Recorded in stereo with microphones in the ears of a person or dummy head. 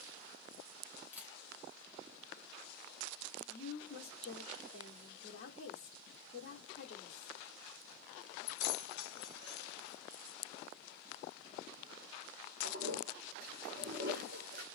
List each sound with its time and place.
1.1 s a camera shutter: 10° right (ahead or behind), 0.8 m
3.4 s a woman speaking: 35° left (ahead or behind), 1.6 m
8.5 s keys jangling: 65° left (ahead or behind), 0.5 m
12.6 s a toilet flushing: 50° right (ahead or behind), 1.0 m